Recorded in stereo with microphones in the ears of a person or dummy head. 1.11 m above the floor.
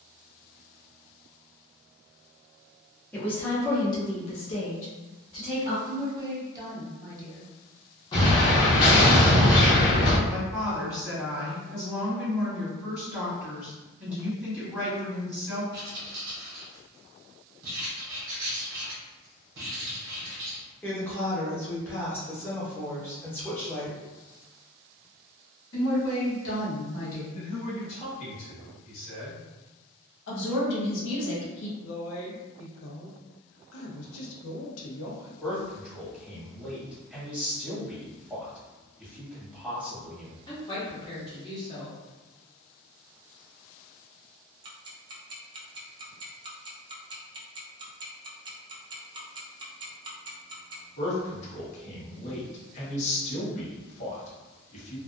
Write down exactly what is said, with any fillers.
It was time for him to leave the stage, to take up... Broadway done, my dear. My father, said I, has long been one of your first doctors, and do you think it right for him to sell... Hear the clatter as we pass the semaphores and switch light. Broadway done, my dear. Then who are you talking to? He said. Absorbed in his music, he... Lloyd, he called. I was just going to yawn. Birth control came late and is still being fought. If you can possibly... I'm quite prepared to do so. Birth control came late and is still being fought. If you...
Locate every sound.
3.1 s a woman speaking: 10° left (ahead or behind), 0.9 m; by 5.8 s 30° left (ahead or behind), 1.0 m
5.9 s a woman speaking: 20° right (ahead or behind), 0.9 m
8.1 s an explosion: 30° left (ahead or behind), 0.8 m
10.3 s a woman speaking: 5° right (ahead or behind), 1.6 m
15.7 s writing: 70° right (ahead or behind), 1.4 m
20.8 s a woman speaking: 10° left (ahead or behind), 0.9 m
25.7 s a woman speaking: 70° left (ahead or behind), 1.3 m
27.3 s a man speaking: 35° left (ahead or behind), 1.1 m
30.3 s a woman speaking: 75° left (ahead or behind), 1.2 m
31.8 s a woman speaking: 75° left (ahead or behind), 0.7 m
35.4 s a man speaking: 5° right (ahead or behind), 1.4 m
40.5 s a woman speaking: 20° left (ahead or behind), 0.9 m
44.6 s ticking: 30° right (ahead or behind), 0.5 m
51.0 s a man speaking: 40° left (ahead or behind), 1.1 m